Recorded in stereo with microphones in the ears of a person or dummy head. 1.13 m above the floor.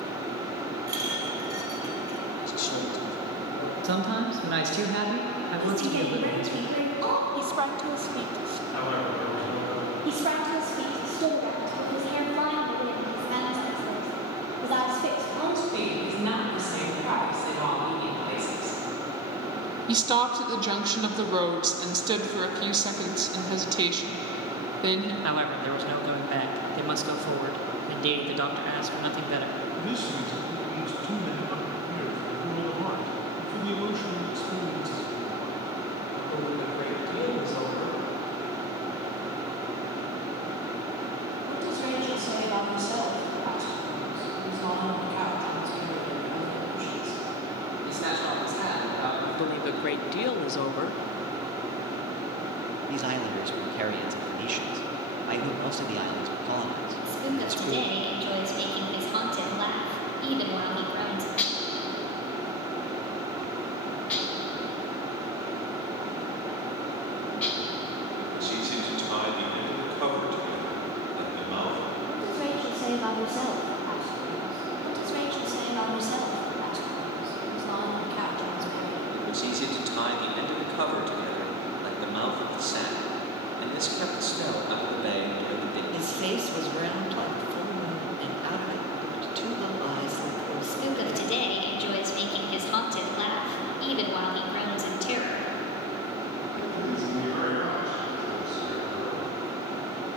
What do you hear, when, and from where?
0.9 s a clink: 20° right (ahead or behind), 1.3 m
2.4 s a man speaking: 45° left (ahead or behind), 1.6 m
3.8 s a man speaking: 55° right (ahead or behind), 0.7 m
5.6 s a woman speaking: 75° right (ahead or behind), 1.4 m
7.3 s a woman speaking: 20° right (ahead or behind), 0.5 m
8.7 s a man speaking: 10° left (ahead or behind), 4 m
10.1 s a woman speaking: 25° right (ahead or behind), 0.8 m
15.3 s a woman speaking: 75° right (ahead or behind), 4.5 m
19.9 s a woman speaking: 20° right (ahead or behind), 0.6 m
25.2 s a man speaking: 75° right (ahead or behind), 0.9 m
29.8 s a man speaking: 15° right (ahead or behind), 1.2 m
36.1 s a woman speaking: 20° left (ahead or behind), 4 m
41.5 s a woman speaking: 35° right (ahead or behind), 2.0 m
47.8 s a man speaking: 55° right (ahead or behind), 1.3 m
49.2 s a woman speaking: 55° left (ahead or behind), 0.5 m
52.9 s a man speaking: 40° right (ahead or behind), 0.6 m
57.0 s a woman speaking: 25° right (ahead or behind), 1.7 m
61.4 s dishes clattering: 10° left (ahead or behind), 0.8 m
68.2 s a man speaking: 50° right (ahead or behind), 3 m
72.1 s a woman speaking: 5° right (ahead or behind), 0.9 m
74.8 s a woman speaking: 55° right (ahead or behind), 2 m
79.1 s a man speaking: 55° right (ahead or behind), 1.2 m
85.9 s a woman speaking: 35° right (ahead or behind), 1.4 m
90.6 s a woman speaking: 35° left (ahead or behind), 1.4 m
96.5 s a man speaking: 45° right (ahead or behind), 3.5 m